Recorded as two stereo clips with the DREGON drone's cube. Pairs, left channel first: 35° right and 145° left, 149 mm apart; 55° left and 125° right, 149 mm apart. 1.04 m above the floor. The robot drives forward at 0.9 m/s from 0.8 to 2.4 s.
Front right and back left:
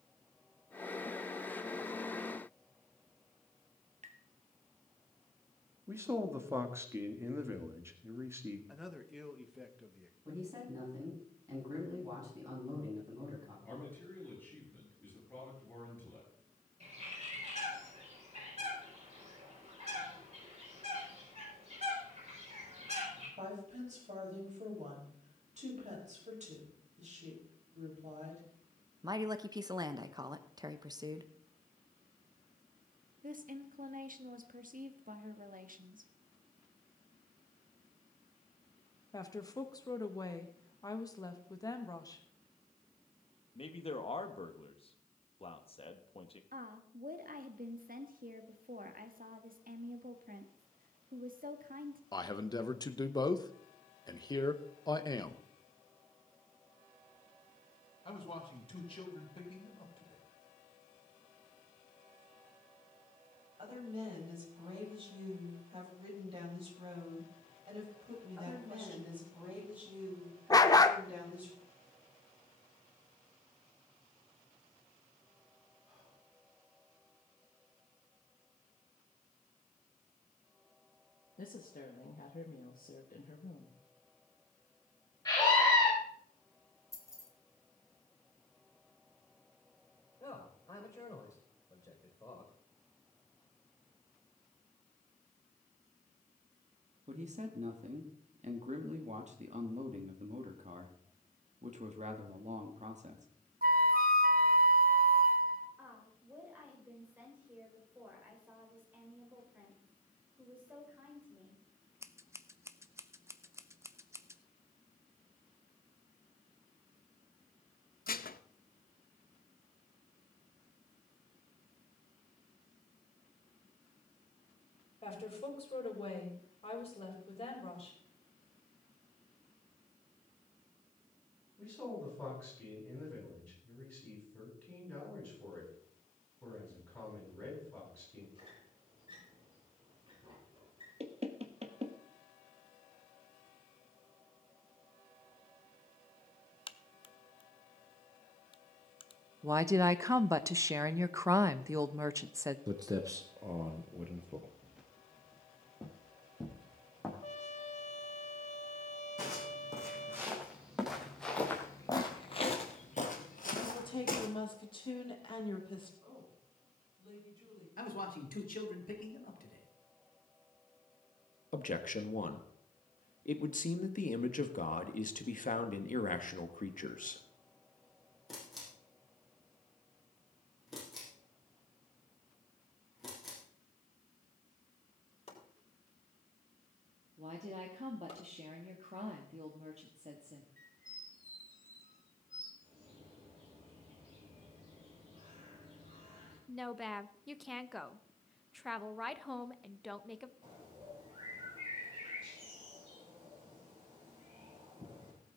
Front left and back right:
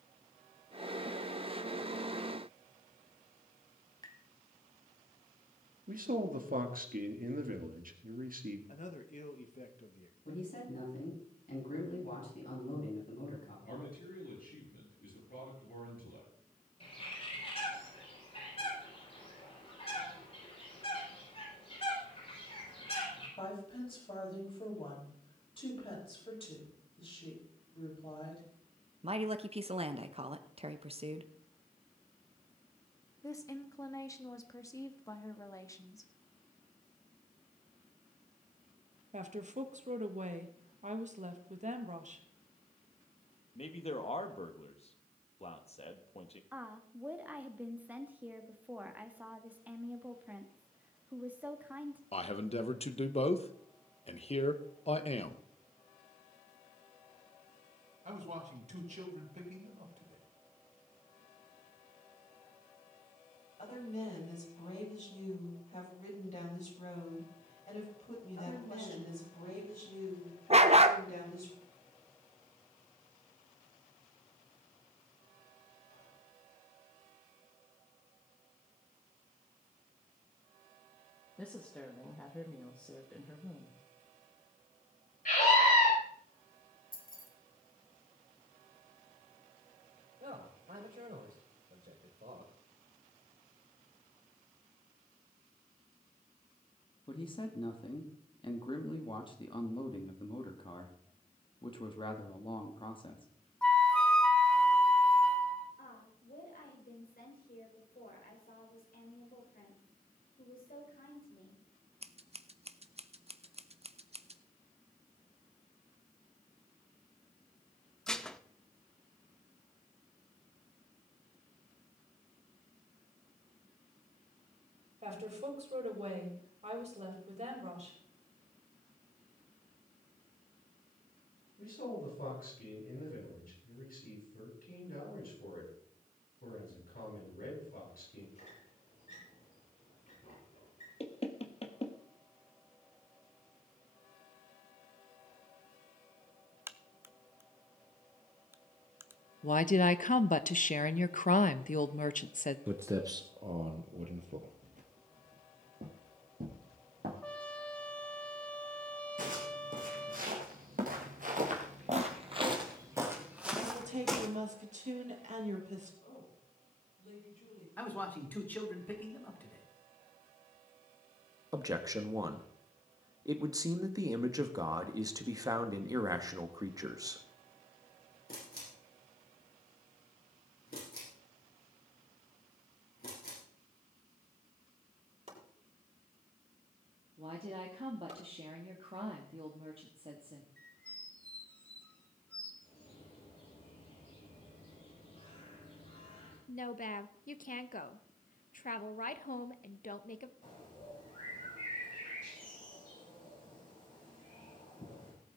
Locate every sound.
4.0 s tapping: 120° left, 1.2 m
5.9 s a man speaking: 140° right, 1.5 m
8.7 s a man speaking: 60° left, 1.3 m
10.2 s a man speaking: 80° left, 8 m
13.7 s a man speaking: 45° left, 9.5 m
16.8 s a bird: 105° left, 6.5 m
23.4 s a woman speaking: 110° left, 6 m
29.0 s a woman speaking: 160° right, 0.8 m
33.2 s a woman speaking: 125° left, 1.3 m
39.1 s a woman speaking: 100° right, 1.4 m
43.5 s a man speaking: 10° left, 1.4 m
46.5 s a woman speaking: 155° left, 1.5 m
52.1 s a man speaking: 20° left, 0.9 m
58.0 s a man speaking: 85° right, 3.5 m
63.6 s a woman speaking: 95° left, 5.5 m
68.4 s a woman speaking: 65° left, 7.5 m
70.5 s a dog barking: 95° right, 0.8 m
75.9 s whispering: 60° left, 7.5 m
81.4 s a woman speaking: 25° right, 1.4 m
85.2 s a scream: 35° left, 6 m
86.9 s keys jangling: 35° left, 1.9 m
90.2 s a man speaking: 100° right, 4 m
97.1 s a man speaking: 110° left, 1.7 m
103.6 s a flute: 140° left, 1.2 m
105.8 s a woman speaking: 70° left, 4.5 m
112.0 s scissors: 150° right, 0.6 m
118.1 s dishes clattering: 30° right, 0.6 m
125.0 s a woman speaking: 80° right, 4 m
131.6 s a man speaking: 50° left, 9 m
138.3 s a squeak: 85° left, 9.5 m
141.0 s knocking: 100° left, 1.2 m
146.7 s a crack: 60° right, 0.6 m
149.4 s a woman speaking: 80° left, 0.6 m
152.7 s footsteps: 170° left, 1.1 m; by 157.1 s 120° right, 3 m
157.2 s a trumpet: 25° right, 0.6 m
159.2 s footsteps: 150° right, 4 m; by 164.3 s 30° right, 3 m
163.6 s a woman speaking: 90° right, 2.5 m
166.0 s a woman speaking: 85° left, 9.5 m
167.8 s a man speaking: 20° right, 2.5 m
171.5 s a man speaking: 60° right, 1.2 m
178.3 s a camera shutter: 55° left, 6.5 m
185.3 s chopping: 80° right, 4 m
187.2 s a woman speaking: 175° right, 1.5 m
190.6 s a squeak: 135° left, 2 m
192.6 s a bird: 95° left, 7 m
196.5 s a woman speaking: 55° left, 0.7 m
200.4 s a bird: 90° left, 6 m